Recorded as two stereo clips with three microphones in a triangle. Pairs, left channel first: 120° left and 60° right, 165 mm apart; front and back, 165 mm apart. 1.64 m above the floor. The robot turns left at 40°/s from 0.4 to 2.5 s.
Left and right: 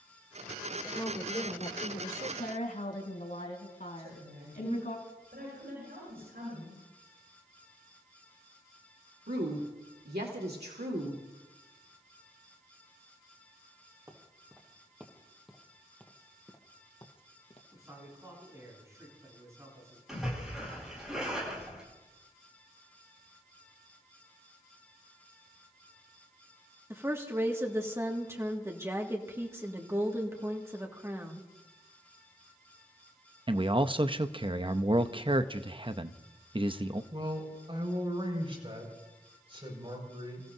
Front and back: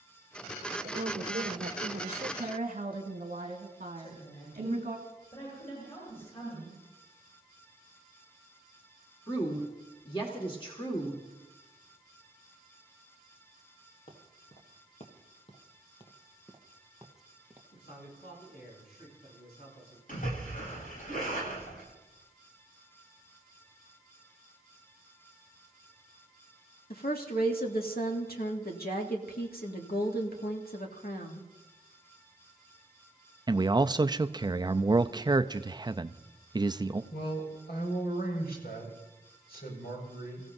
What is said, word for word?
Oh, really? That you know, the ship better held it in the light of the fire. In regard, but I couldn't help his coming. True. Yes, it is true. Inside we clawed the air, shrieked that it was help us. The first rays of the sun turned the jagged peaks into golden points of a crown. And we also shall carry our moral character to heaven. It is the only... Well, I will arrange that, said Marguerite.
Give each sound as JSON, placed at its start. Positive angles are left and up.
{"t": 0.8, "sound": "a woman speaking", "azimuth_deg": -170, "distance_m": 4.0}
{"t": 2.4, "sound": "a woman speaking", "azimuth_deg": 160, "distance_m": 2.0}
{"t": 4.0, "sound": "a woman speaking", "azimuth_deg": -50, "distance_m": 9.5}
{"t": 9.3, "sound": "a woman speaking", "azimuth_deg": -60, "distance_m": 1.9}
{"t": 14.1, "sound": "footsteps", "azimuth_deg": 10, "distance_m": 3.0}
{"t": 17.7, "sound": "a man speaking", "azimuth_deg": 15, "distance_m": 8.5}
{"t": 20.1, "sound": "a splash", "azimuth_deg": 30, "distance_m": 9.0}
{"t": 26.9, "sound": "a woman speaking", "azimuth_deg": 15, "distance_m": 1.9}
{"t": 33.5, "sound": "a man speaking", "azimuth_deg": -115, "distance_m": 0.6}
{"t": 37.1, "sound": "a man speaking", "azimuth_deg": -5, "distance_m": 5.0}